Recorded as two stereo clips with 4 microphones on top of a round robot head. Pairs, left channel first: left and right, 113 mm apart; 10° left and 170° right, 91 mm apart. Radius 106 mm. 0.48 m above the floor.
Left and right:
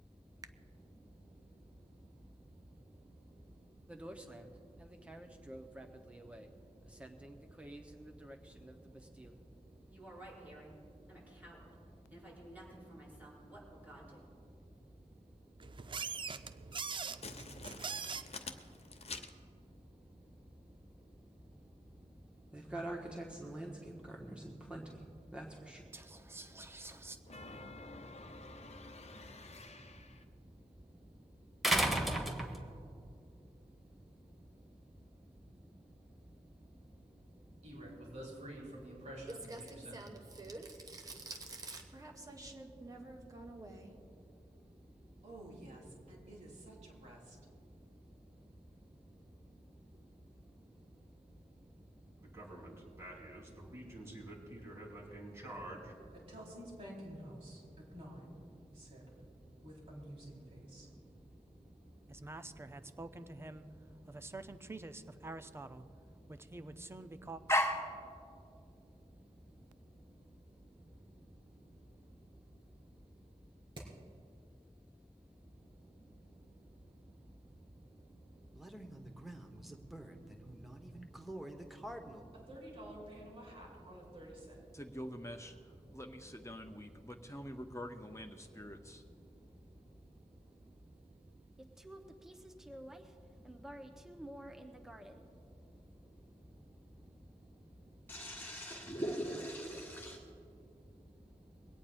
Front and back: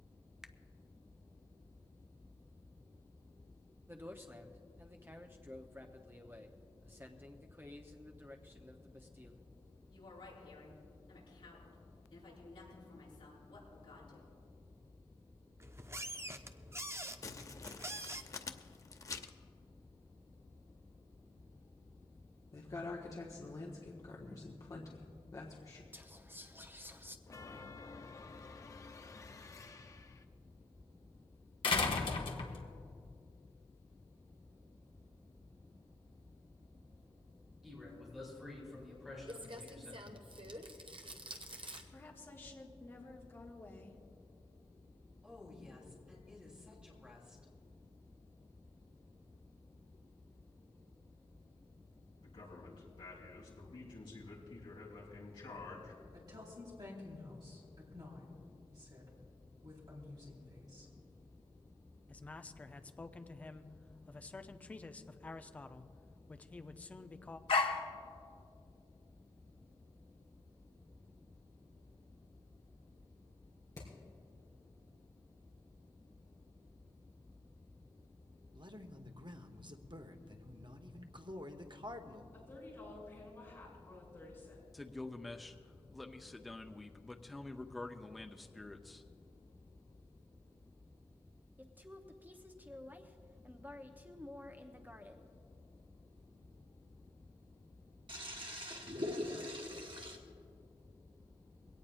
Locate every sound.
0.4 s a finger snap: 90° right, 0.5 m
3.9 s a man speaking: 155° right, 1.0 m
9.9 s a woman speaking: 15° right, 6 m
15.6 s a squeak: 115° right, 0.6 m
17.2 s crumpling: 65° left, 0.8 m
22.5 s a woman speaking: 15° right, 1.5 m
25.9 s whispering: 130° right, 0.9 m
27.3 s a chime: 65° left, 0.8 m
31.6 s a door slam: straight ahead, 1.6 m
37.6 s a man speaking: 85° right, 7 m
39.3 s crumpling: 150° right, 1.1 m
41.9 s a woman speaking: 45° right, 1.8 m
45.2 s a woman speaking: 90° right, 3.5 m
52.2 s a man speaking: 25° right, 4 m
56.1 s a woman speaking: 125° right, 4 m
62.1 s a man speaking: 45° right, 0.8 m
67.5 s a dog barking: 25° left, 1.2 m
73.8 s hammering: 50° right, 3.5 m
78.5 s a man speaking: straight behind, 1.2 m
82.3 s a woman speaking: 55° right, 6.5 m
84.7 s a man speaking: 100° left, 0.8 m
91.6 s a woman speaking: 165° right, 1.0 m
98.1 s a toilet flushing: 165° left, 1.5 m